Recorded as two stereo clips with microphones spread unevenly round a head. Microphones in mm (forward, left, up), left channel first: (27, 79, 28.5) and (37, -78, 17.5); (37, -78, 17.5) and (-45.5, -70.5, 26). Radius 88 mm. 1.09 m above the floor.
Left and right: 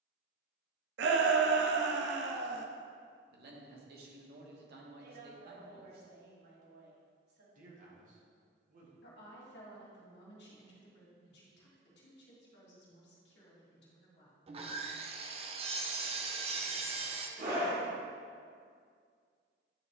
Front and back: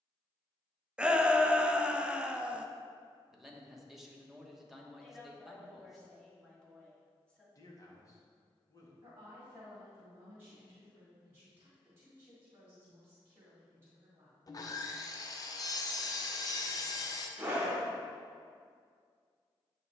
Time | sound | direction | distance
1.0 | a shout | 105° right | 0.8 m
3.3 | a man speaking | 95° right | 1.3 m
5.0 | a woman speaking | 80° right | 2.5 m
7.5 | a man speaking | 50° right | 1.8 m
9.0 | a woman speaking | 105° left | 1.9 m
14.5 | sawing | 40° right | 0.8 m
17.4 | a scream | 105° right | 1.5 m